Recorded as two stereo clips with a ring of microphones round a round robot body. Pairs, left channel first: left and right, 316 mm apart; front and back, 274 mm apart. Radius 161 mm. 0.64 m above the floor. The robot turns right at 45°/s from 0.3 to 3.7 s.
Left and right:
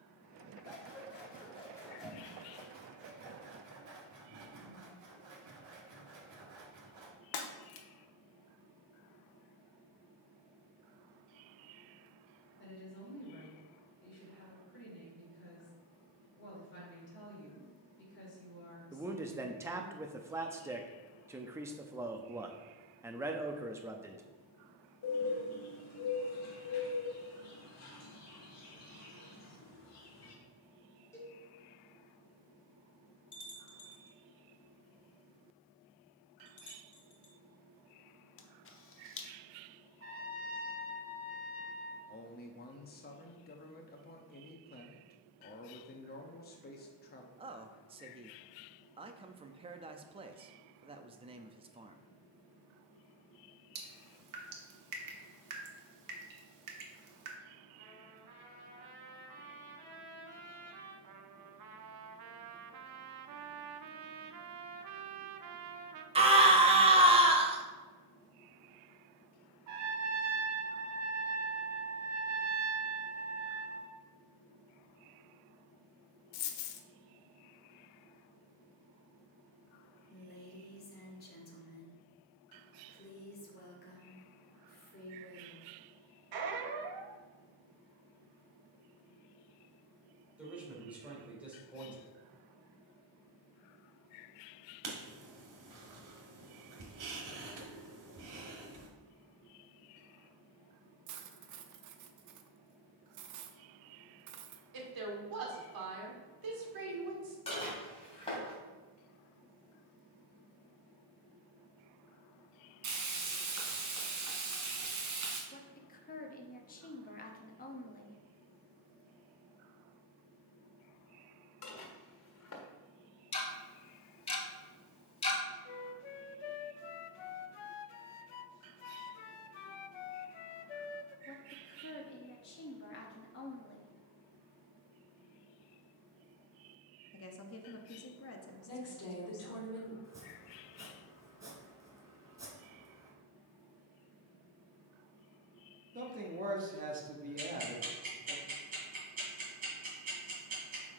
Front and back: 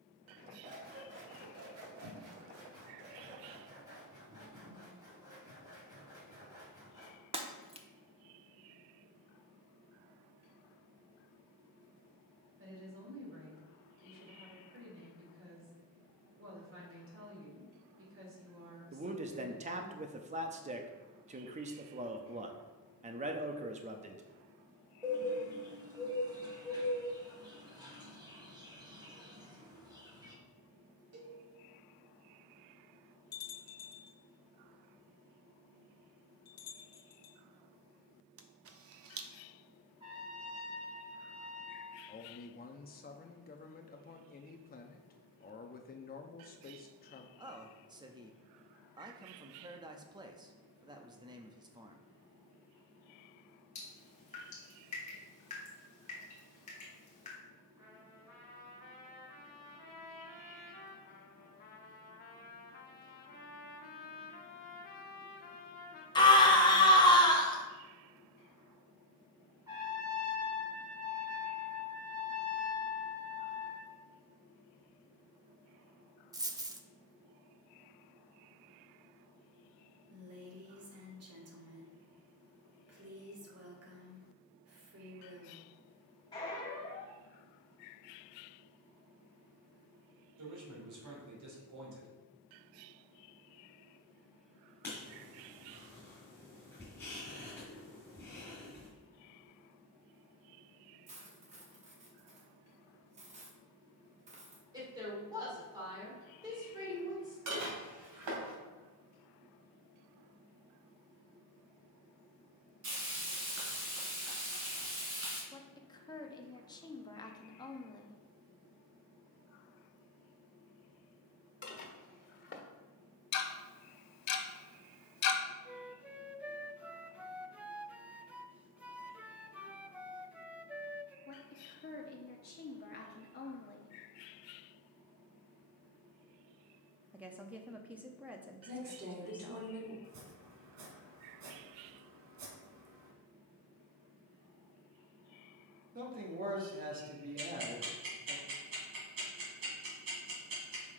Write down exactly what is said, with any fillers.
But it is only right. You should have a pretty name because, well, the flat may tell you, because you are... The wound is then tapped with the flat stick to increase the flow of blood, and red ochre is rubbed into. Only one sovereign government upon any planet, or within normal space travel. Oh, said he. I come from Paradise Place. That was the name of his farm. Ladies and gentlemen, please welcome Free Willy. The Richmond was frankly disappointed. If there was a fire, this rain would stop. What occurred in your chamber, I can only... What occurred in your chamber, I can only... I guess I'll give him a piece of bread. So next day, the tournament. Nothing worse has to be added.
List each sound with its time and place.
0.6 s scissors: 120° left, 1.7 m; by 7.1 s 105° right, 1.7 m
7.3 s breaking glass: 110° left, 0.9 m
12.6 s a woman speaking: 145° left, 2.5 m
18.9 s a man speaking: 160° right, 0.5 m
25.0 s a bird: 110° left, 1.4 m
31.1 s a cowbell: 170° left, 2 m
33.3 s a bell: 30° left, 1.0 m
38.4 s a camera shutter: 140° left, 0.8 m
40.0 s a trumpet: 115° right, 1.3 m
42.1 s a man speaking: 45° left, 0.6 m
47.4 s a man speaking: 130° right, 0.5 m
53.8 s dripping: 65° right, 1.2 m
57.8 s a trumpet: 100° right, 2.0 m
61.0 s a trumpet: 60° right, 0.6 m
66.2 s a scream: 45° right, 1.0 m
69.7 s a trumpet: 105° right, 1.8 m
76.3 s a dropped coin: 100° left, 0.7 m
80.1 s a woman speaking: 150° left, 2.0 m
86.3 s a squeak: 75° right, 0.7 m
90.4 s a man speaking: 175° right, 2.5 m
94.8 s writing: 85° right, 1.9 m
101.1 s cutlery clinking: 115° right, 0.7 m
104.7 s a woman speaking: 105° right, 1.8 m
107.5 s dishes clattering: 165° left, 2.5 m
112.8 s frying: 125° right, 2 m
115.5 s a woman speaking: 60° left, 0.8 m
121.6 s dishes clattering: 50° left, 1.4 m
123.3 s ticking: 20° left, 0.9 m
125.7 s a flute: 95° left, 0.6 m
131.3 s a woman speaking: 45° left, 0.8 m
137.1 s a woman speaking: 95° left, 0.8 m
138.7 s a woman speaking: 130° left, 2 m
140.0 s chopping: 170° right, 1.4 m
145.9 s a man speaking: 140° right, 1.2 m
147.4 s ticking: 155° right, 3 m